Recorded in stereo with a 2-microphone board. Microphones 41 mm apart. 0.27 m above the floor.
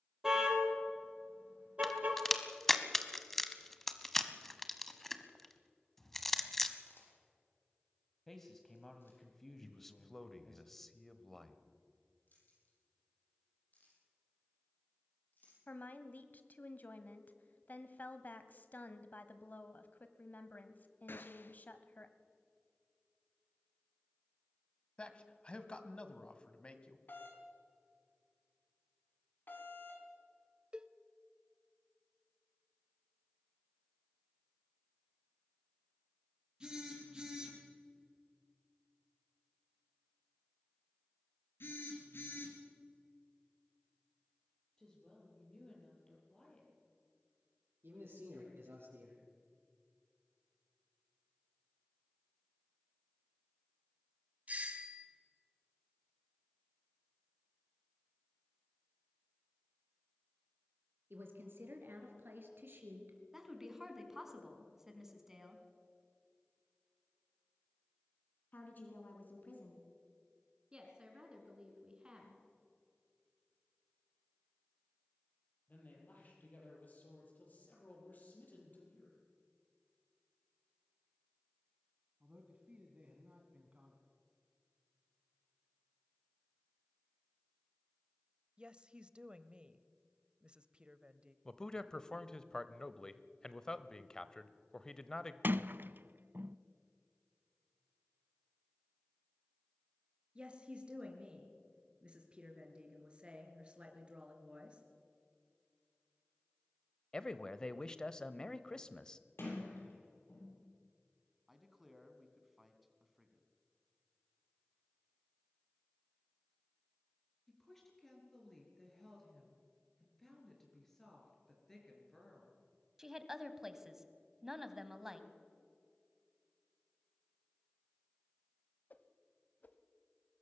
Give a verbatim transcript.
Faces came out in the He confusion was between floating in a his. sea of light. Her mind leaped to enjoyment, then fell back stunned by the blow of quick remembrance, and Jane shut her. Beck, I have got another offer to make you. "'Tis well you knew enough to fly it." Even the scenery is austere. It was considered out of place to shoot. "That would be hardly possible," said Missus Dale. How did you know I was in prison? Yes, I rather believed we had. Then they lashed together with swords till several were smitten clear. Although defeated, they had not been conquered. Yes, he's doing me, Missus Peter Van Dijk. Laputa performed his part nobly and without being captured, for he did not... Yes, he's doing me, Missus Peter Van Degen was saying in her slightly drawling voice. Everywhere they wished us a Merry Christmas. I declare we could fight a frigate. He pushed against the leaf that held him, and found it to be soft but thick and firm. She had other places, none of them alike.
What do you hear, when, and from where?
0.2 s a car horn: 20° right (ahead or behind), 5 m; by 2.2 s 45° right (ahead or behind), 4 m
1.8 s a crack: 5° left (ahead or behind), 1.4 m
6.9 s a camera shutter: 70° left (ahead or behind), 6 m
8.3 s a man speaking: 10° left (ahead or behind), 1.6 m
9.6 s a man speaking: 5° left (ahead or behind), 1.4 m
12.3 s keys jangling: 45° left (ahead or behind), 7.5 m
15.7 s a woman speaking: 45° left (ahead or behind), 1.4 m
21.1 s a gunshot: 65° left (ahead or behind), 1.0 m
25.0 s a man speaking: 25° left (ahead or behind), 1.9 m
27.1 s a doorbell: 55° left (ahead or behind), 4 m
30.7 s a cowbell: 25° right (ahead or behind), 0.7 m
36.6 s a phone buzzing: 20° right (ahead or behind), 10 m
41.6 s a phone buzzing: 70° left (ahead or behind), 4.5 m
44.8 s a woman speaking: 15° left (ahead or behind), 9 m
47.8 s a man speaking: 75° right (ahead or behind), 6 m
54.5 s a doorbell: 40° right (ahead or behind), 2.5 m
61.1 s a woman speaking: 65° right (ahead or behind), 4 m
63.3 s a woman speaking: 10° right (ahead or behind), 3 m
68.5 s a woman speaking: 50° left (ahead or behind), 3.5 m
70.7 s a woman speaking: 25° right (ahead or behind), 3.5 m
75.7 s a man speaking: 50° left (ahead or behind), 7.5 m
82.2 s a man speaking: 35° right (ahead or behind), 2 m
88.6 s a woman speaking: 25° right (ahead or behind), 0.9 m
91.5 s a man speaking: 20° left (ahead or behind), 0.9 m
95.4 s a sliding door: 60° right (ahead or behind), 0.6 m
100.3 s a woman speaking: 30° right (ahead or behind), 4 m
107.1 s a man speaking: 20° left (ahead or behind), 0.9 m
109.4 s a sliding door: 80° left, 7.5 m
111.5 s a man speaking: 5° right (ahead or behind), 2.5 m
117.5 s a woman speaking: 10° left (ahead or behind), 5 m
123.0 s a woman speaking: 10° right (ahead or behind), 1.6 m
128.9 s a whoosh: 45° left (ahead or behind), 1.1 m